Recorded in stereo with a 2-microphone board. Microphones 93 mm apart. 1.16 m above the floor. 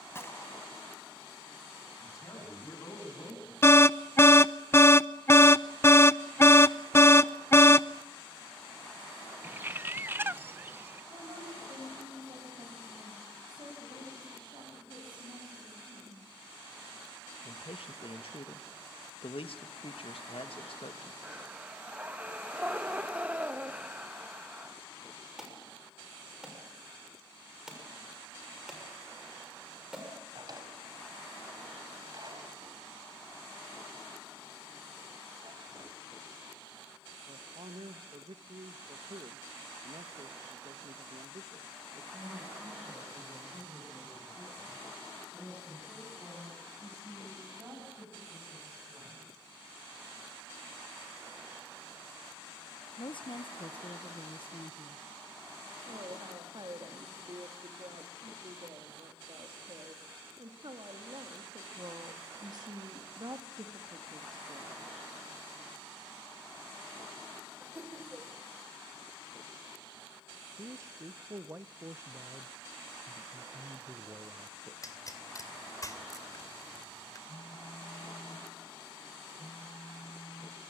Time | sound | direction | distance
0.1 | a gunshot | 25° left (ahead or behind) | 3 m
2.0 | a man speaking | 35° left (ahead or behind) | 9.5 m
3.6 | an alarm | 25° left (ahead or behind) | 0.5 m
9.4 | a bird | 25° right (ahead or behind) | 0.5 m
11.1 | a woman speaking | 55° right (ahead or behind) | 9.5 m
17.4 | a man speaking | 80° left | 1.3 m
21.2 | breathing | 15° right (ahead or behind) | 1.1 m
25.4 | an alarm | 5° right (ahead or behind) | 7 m
30.4 | a drawer | 45° right (ahead or behind) | 4.5 m
37.2 | a man speaking | 80° right | 1.2 m
42.1 | a woman speaking | 10° right (ahead or behind) | 9 m
46.1 | a woman speaking | 35° right (ahead or behind) | 10 m
53.0 | a woman speaking | 60° left (ahead or behind) | 0.8 m
55.9 | a woman speaking | 55° right (ahead or behind) | 2.5 m
61.8 | a woman speaking | 45° right (ahead or behind) | 2.5 m
67.6 | laughter | 20° right (ahead or behind) | 4 m
70.6 | a man speaking | 30° right (ahead or behind) | 0.6 m
74.8 | a pop | 35° left (ahead or behind) | 2.5 m
77.3 | a phone buzzing | 90° left | 5.5 m